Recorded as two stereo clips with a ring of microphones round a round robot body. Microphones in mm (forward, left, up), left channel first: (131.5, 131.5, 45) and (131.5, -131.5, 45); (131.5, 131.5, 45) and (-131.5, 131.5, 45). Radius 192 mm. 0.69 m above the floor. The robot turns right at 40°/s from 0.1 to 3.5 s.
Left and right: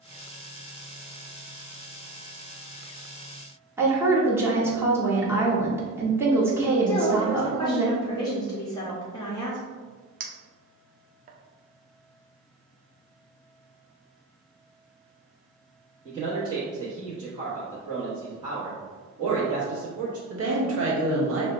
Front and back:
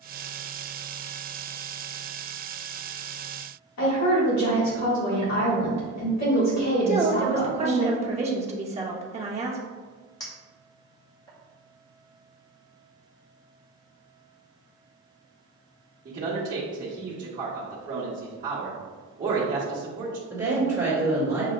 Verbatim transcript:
I heard of the Giant's Causeway in Ireland, and Fingal's Cave in Still, there was the Scotland, question and the... of provisions to be settled, and I asked... He can undertake to heave Jakarta off the throne and seize power, or he has to support... Then try doing what?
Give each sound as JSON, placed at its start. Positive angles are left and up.
{"t": 3.8, "sound": "a woman speaking", "azimuth_deg": -10, "distance_m": 1.4}
{"t": 6.9, "sound": "a woman speaking", "azimuth_deg": 145, "distance_m": 0.6}
{"t": 10.2, "sound": "a clink", "azimuth_deg": -65, "distance_m": 0.6}
{"t": 16.1, "sound": "a man speaking", "azimuth_deg": -150, "distance_m": 1.0}
{"t": 20.3, "sound": "a woman speaking", "azimuth_deg": -105, "distance_m": 1.3}